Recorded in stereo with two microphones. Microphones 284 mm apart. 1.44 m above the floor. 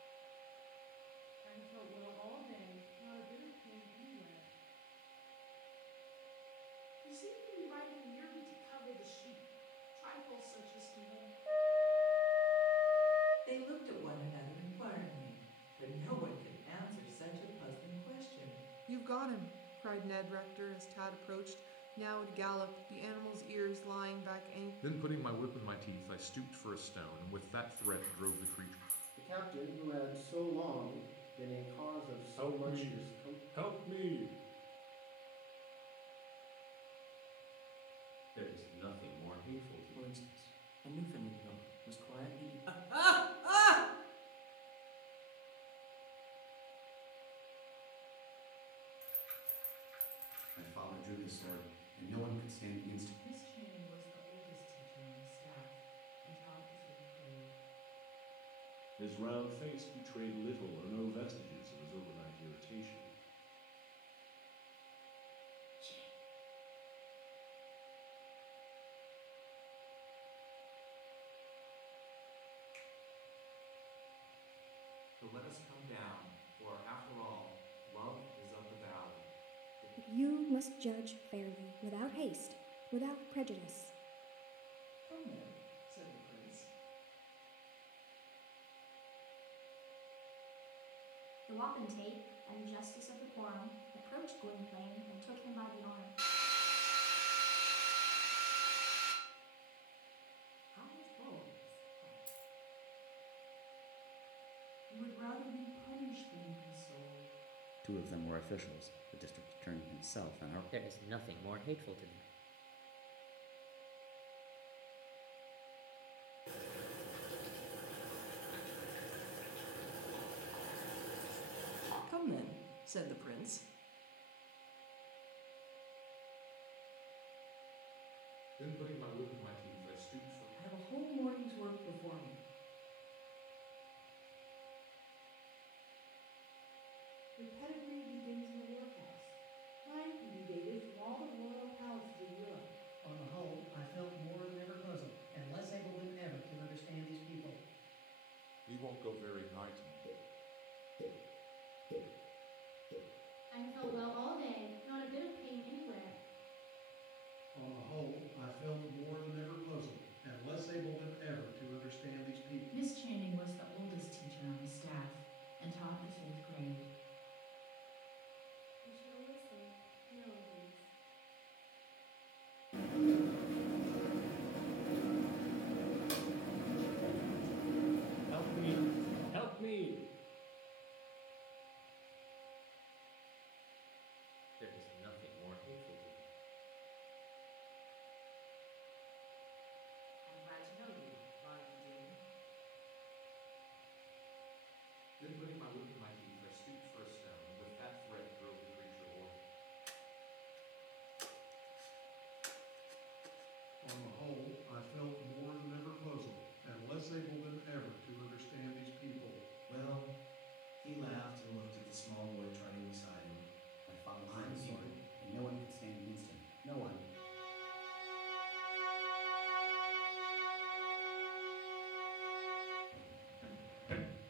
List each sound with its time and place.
1.4 s a woman speaking: 35° right (ahead or behind), 1.4 m
7.0 s a woman speaking: 80° left, 4.5 m
11.5 s a flute: 5° right (ahead or behind), 0.5 m
13.5 s a woman speaking: 85° left, 4.5 m
18.9 s a woman speaking: 65° right (ahead or behind), 0.6 m
24.8 s a man speaking: 60° left (ahead or behind), 0.7 m
27.8 s a rattle: 65° left (ahead or behind), 3.5 m
29.2 s a man speaking: 20° right (ahead or behind), 2.0 m
32.4 s a man speaking: 15° right (ahead or behind), 1.2 m
38.4 s a man speaking: 65° left (ahead or behind), 2.5 m
40.0 s a man speaking: centre (ahead or behind), 1.4 m
42.7 s a scream: 65° right (ahead or behind), 1.5 m
49.0 s a rattle: centre (ahead or behind), 1.6 m
50.6 s a man speaking: 60° left (ahead or behind), 3 m
53.2 s a woman speaking: 65° left (ahead or behind), 3.5 m
59.0 s a man speaking: 15° left (ahead or behind), 1.3 m
65.8 s whispering: 75° left (ahead or behind), 4.5 m
72.7 s a finger snap: 80° left, 3 m
75.2 s a man speaking: 80° right, 2.5 m
80.0 s a woman speaking: 25° right (ahead or behind), 0.6 m
85.0 s a woman speaking: 15° right (ahead or behind), 2.0 m
91.5 s a woman speaking: 55° left (ahead or behind), 1.7 m
96.2 s a drill: 30° right (ahead or behind), 2.5 m
100.7 s a woman speaking: 45° right (ahead or behind), 1.6 m
102.3 s a dropped coin: 15° left (ahead or behind), 0.8 m
104.9 s a woman speaking: 85° left, 3.5 m
107.8 s a man speaking: 40° left (ahead or behind), 0.6 m
110.7 s a man speaking: 40° right (ahead or behind), 0.5 m
116.5 s boiling: 75° left (ahead or behind), 2.5 m
122.1 s a woman speaking: 70° right (ahead or behind), 0.7 m
128.6 s a man speaking: 45° left (ahead or behind), 3.5 m
130.6 s a woman speaking: 30° left (ahead or behind), 3 m
137.4 s a woman speaking: 40° right (ahead or behind), 3 m
143.0 s a man speaking: 35° left (ahead or behind), 3.5 m
148.7 s a man speaking: 20° right (ahead or behind), 0.9 m
150.0 s a pop: 70° left (ahead or behind), 5 m
153.5 s a woman speaking: 65° left (ahead or behind), 4 m
157.5 s a man speaking: 55° left (ahead or behind), 3.5 m
162.7 s a woman speaking: 85° left, 3 m
168.8 s a woman speaking: 80° left, 4.5 m
172.7 s dishes clattering: 45° left (ahead or behind), 2.0 m
178.3 s a man speaking: 25° left (ahead or behind), 1.3 m
184.6 s a man speaking: 45° right (ahead or behind), 1.4 m
190.2 s a man speaking: 85° left, 4 m
195.2 s a man speaking: 85° left, 4 m
199.9 s breathing: 55° right (ahead or behind), 0.8 m
203.8 s a man speaking: 65° left (ahead or behind), 2 m
209.7 s a man speaking: 50° left (ahead or behind), 3.5 m
213.9 s a man speaking: 25° left (ahead or behind), 3 m
217.1 s a violin: 50° left (ahead or behind), 3.5 m
222.9 s a drawer: 20° left (ahead or behind), 2.5 m